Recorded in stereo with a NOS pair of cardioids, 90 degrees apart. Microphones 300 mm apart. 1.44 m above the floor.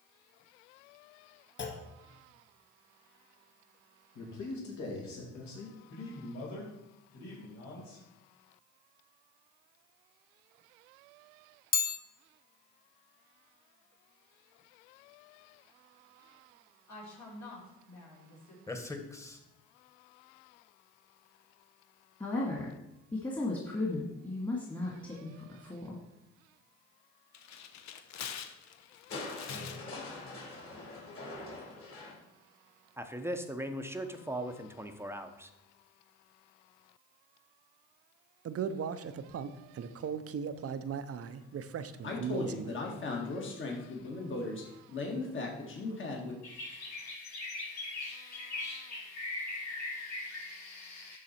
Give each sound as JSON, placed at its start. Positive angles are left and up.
{"t": 1.6, "sound": "a clunk", "azimuth_deg": 40, "distance_m": 1.3}
{"t": 4.2, "sound": "a man speaking", "azimuth_deg": 65, "distance_m": 2.5}
{"t": 5.9, "sound": "a man speaking", "azimuth_deg": 45, "distance_m": 4.0}
{"t": 11.7, "sound": "a chime", "azimuth_deg": 30, "distance_m": 0.6}
{"t": 16.9, "sound": "a woman speaking", "azimuth_deg": 65, "distance_m": 3.5}
{"t": 18.7, "sound": "a man speaking", "azimuth_deg": 10, "distance_m": 1.4}
{"t": 22.2, "sound": "a woman speaking", "azimuth_deg": 15, "distance_m": 1.8}
{"t": 27.3, "sound": "tearing paper", "azimuth_deg": 65, "distance_m": 0.8}
{"t": 29.1, "sound": "crushing", "azimuth_deg": 45, "distance_m": 3.5}
{"t": 33.0, "sound": "a man speaking", "azimuth_deg": -10, "distance_m": 0.8}
{"t": 38.5, "sound": "a man speaking", "azimuth_deg": -50, "distance_m": 0.6}
{"t": 42.0, "sound": "a man speaking", "azimuth_deg": 40, "distance_m": 1.8}
{"t": 46.4, "sound": "a bird", "azimuth_deg": 65, "distance_m": 4.0}